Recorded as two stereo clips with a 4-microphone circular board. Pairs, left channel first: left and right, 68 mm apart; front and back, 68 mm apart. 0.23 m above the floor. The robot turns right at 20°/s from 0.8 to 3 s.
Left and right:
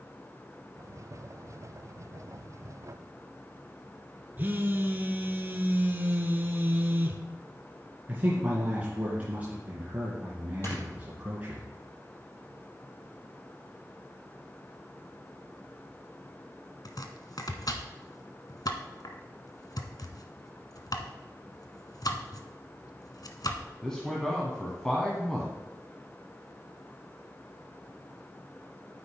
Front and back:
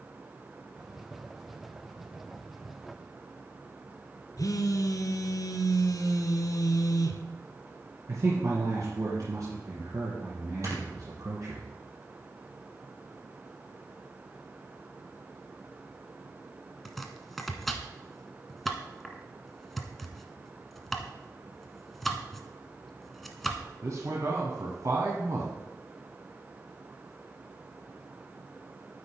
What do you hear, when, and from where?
4.4 s a phone buzzing: 25° right, 1.3 m
8.1 s a man speaking: 155° right, 2.5 m
10.6 s snoring: 140° left, 4 m
16.9 s chopping: 85° left, 1.2 m
23.8 s a man speaking: 170° left, 1.9 m